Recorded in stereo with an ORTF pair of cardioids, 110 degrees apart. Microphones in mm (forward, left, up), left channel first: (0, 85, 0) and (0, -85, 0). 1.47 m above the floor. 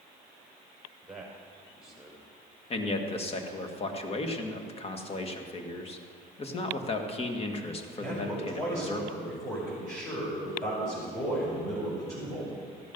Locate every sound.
1.0 s a man speaking: 5° right, 5 m
2.7 s a man speaking: 35° left, 1.8 m
8.0 s a man speaking: 20° left, 6 m